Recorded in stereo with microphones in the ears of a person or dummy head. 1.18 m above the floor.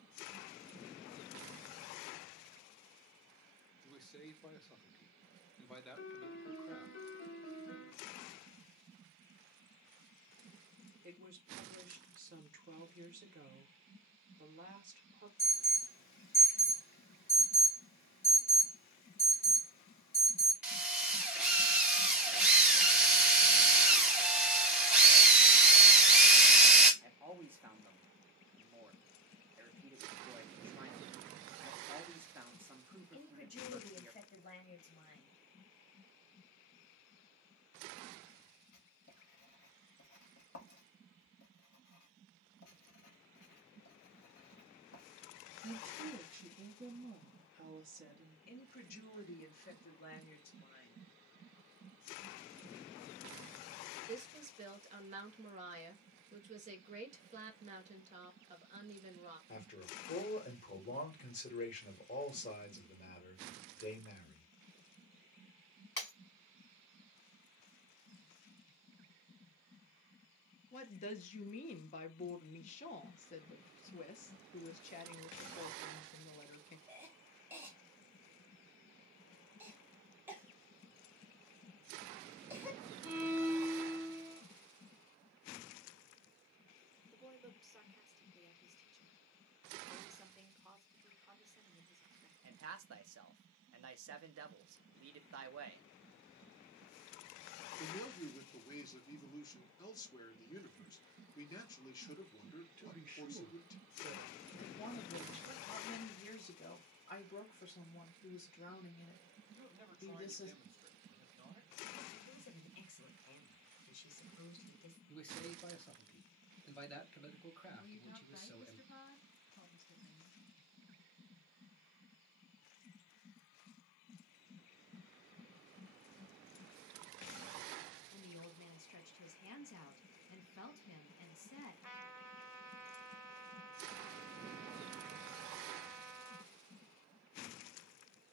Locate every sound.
3.8 s a man speaking: centre (ahead or behind), 0.5 m
6.0 s a piano: 70° left (ahead or behind), 1.1 m
11.0 s a woman speaking: 40° right (ahead or behind), 0.7 m
15.4 s an alarm: 25° left (ahead or behind), 1.6 m
20.6 s a drill: 5° right (ahead or behind), 0.6 m
27.0 s a man speaking: 10° right (ahead or behind), 0.6 m
33.1 s a woman speaking: 35° left (ahead or behind), 1.2 m
38.7 s writing: 50° left (ahead or behind), 1.0 m
45.6 s a woman speaking: 45° right (ahead or behind), 0.8 m
48.5 s a woman speaking: 45° left (ahead or behind), 0.7 m
54.1 s a woman speaking: 40° right (ahead or behind), 0.7 m
59.5 s a man speaking: 35° left (ahead or behind), 1.1 m
66.0 s breaking glass: 30° left (ahead or behind), 1.4 m
70.7 s a woman speaking: 35° left (ahead or behind), 0.6 m
76.9 s a cough: 10° right (ahead or behind), 0.6 m
83.0 s a violin: 15° right (ahead or behind), 0.6 m
87.1 s a woman speaking: 5° right (ahead or behind), 0.8 m
92.4 s a man speaking: 75° right (ahead or behind), 0.6 m
97.8 s a man speaking: 15° left (ahead or behind), 0.7 m
102.8 s a man speaking: 40° right (ahead or behind), 0.8 m
104.6 s a woman speaking: 45° left (ahead or behind), 1.1 m
109.5 s a man speaking: 25° right (ahead or behind), 0.7 m
112.1 s a woman speaking: 70° left (ahead or behind), 1.1 m
115.1 s a man speaking: 5° left (ahead or behind), 1.0 m
117.8 s a woman speaking: 60° left (ahead or behind), 1.4 m
128.1 s a woman speaking: 80° left, 0.5 m
131.8 s a trumpet: 5° right (ahead or behind), 0.7 m